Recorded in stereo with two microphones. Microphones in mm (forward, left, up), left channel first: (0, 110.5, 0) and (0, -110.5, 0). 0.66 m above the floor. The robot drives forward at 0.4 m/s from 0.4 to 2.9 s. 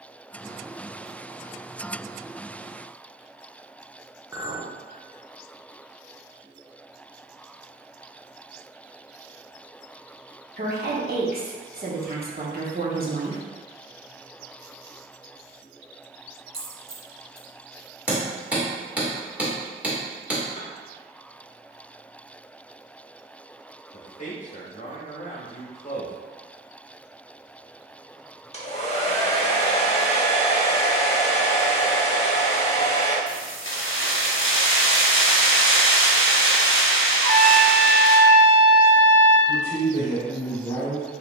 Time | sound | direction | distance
4.3 | a clink | 15° right (ahead or behind) | 0.6 m
10.6 | a woman speaking | 45° right (ahead or behind) | 0.9 m
16.5 | a dropped coin | 40° right (ahead or behind) | 0.6 m
18.1 | hammering | 5° right (ahead or behind) | 1.4 m
20.6 | a piano | 30° left (ahead or behind) | 0.6 m
23.9 | a man speaking | 35° left (ahead or behind) | 1.2 m
28.5 | a hair dryer | 30° left (ahead or behind) | 0.9 m
33.3 | keys jangling | 60° left (ahead or behind) | 0.8 m
37.2 | a trumpet | 35° right (ahead or behind) | 0.6 m
39.5 | a man speaking | 20° left (ahead or behind) | 1.6 m